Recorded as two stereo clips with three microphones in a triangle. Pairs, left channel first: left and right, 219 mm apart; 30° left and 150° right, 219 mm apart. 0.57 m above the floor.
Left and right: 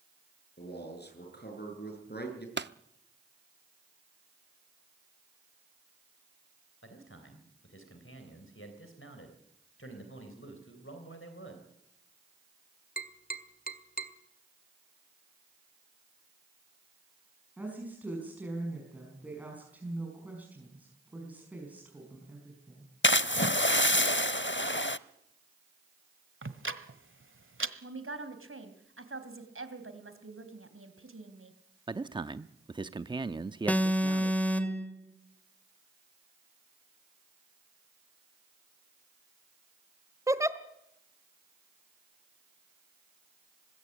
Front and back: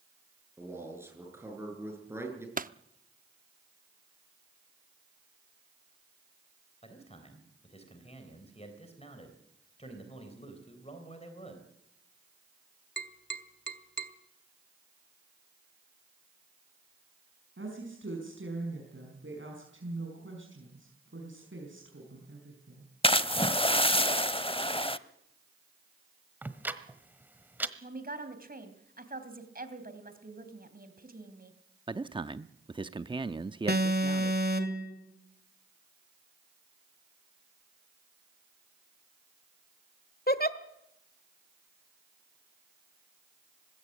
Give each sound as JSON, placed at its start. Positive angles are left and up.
{"t": 0.6, "sound": "a man speaking", "azimuth_deg": 130, "distance_m": 6.5}
{"t": 2.6, "sound": "a pop", "azimuth_deg": -110, "distance_m": 0.6}
{"t": 6.8, "sound": "a man speaking", "azimuth_deg": 90, "distance_m": 3.5}
{"t": 13.0, "sound": "tapping", "azimuth_deg": 50, "distance_m": 1.7}
{"t": 17.6, "sound": "a woman speaking", "azimuth_deg": -175, "distance_m": 5.0}
{"t": 23.0, "sound": "a splash", "azimuth_deg": 85, "distance_m": 0.5}
{"t": 26.4, "sound": "ticking", "azimuth_deg": -70, "distance_m": 1.3}
{"t": 27.8, "sound": "a woman speaking", "azimuth_deg": -105, "distance_m": 3.0}
{"t": 31.9, "sound": "a man speaking", "azimuth_deg": -125, "distance_m": 0.7}
{"t": 33.7, "sound": "an alarm", "azimuth_deg": 175, "distance_m": 2.0}
{"t": 40.3, "sound": "a giggle", "azimuth_deg": -15, "distance_m": 1.3}